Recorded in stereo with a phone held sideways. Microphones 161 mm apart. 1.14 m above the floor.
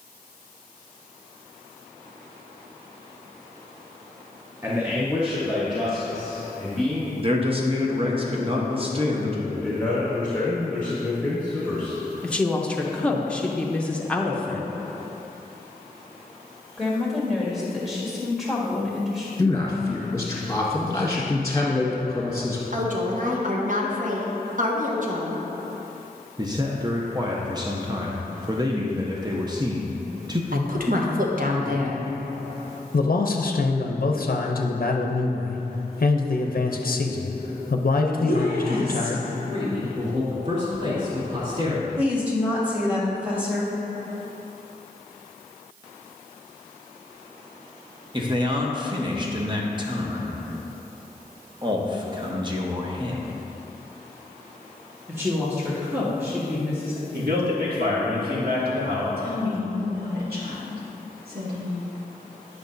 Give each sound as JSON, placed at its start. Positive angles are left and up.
{"t": 4.6, "sound": "a man speaking", "side_deg": -15, "distance_m": 0.7}
{"t": 7.2, "sound": "a man speaking", "side_deg": -35, "distance_m": 0.9}
{"t": 9.4, "sound": "a man speaking", "side_deg": 10, "distance_m": 1.2}
{"t": 12.2, "sound": "a woman speaking", "side_deg": 5, "distance_m": 0.7}
{"t": 16.8, "sound": "a woman speaking", "side_deg": 0, "distance_m": 1.5}
{"t": 19.4, "sound": "a man speaking", "side_deg": 20, "distance_m": 1.5}
{"t": 22.7, "sound": "a woman speaking", "side_deg": -55, "distance_m": 1.0}
{"t": 26.4, "sound": "a man speaking", "side_deg": -25, "distance_m": 0.5}
{"t": 30.5, "sound": "a woman speaking", "side_deg": -60, "distance_m": 1.0}
{"t": 32.9, "sound": "a man speaking", "side_deg": 65, "distance_m": 0.6}
{"t": 38.2, "sound": "a woman speaking", "side_deg": -65, "distance_m": 1.8}
{"t": 39.5, "sound": "a man speaking", "side_deg": -45, "distance_m": 2.0}
{"t": 42.0, "sound": "a woman speaking", "side_deg": -10, "distance_m": 2.0}
{"t": 48.1, "sound": "a man speaking", "side_deg": -30, "distance_m": 0.8}
{"t": 55.1, "sound": "a woman speaking", "side_deg": -15, "distance_m": 1.1}
{"t": 57.1, "sound": "a man speaking", "side_deg": -65, "distance_m": 1.7}
{"t": 59.2, "sound": "a woman speaking", "side_deg": -70, "distance_m": 2.0}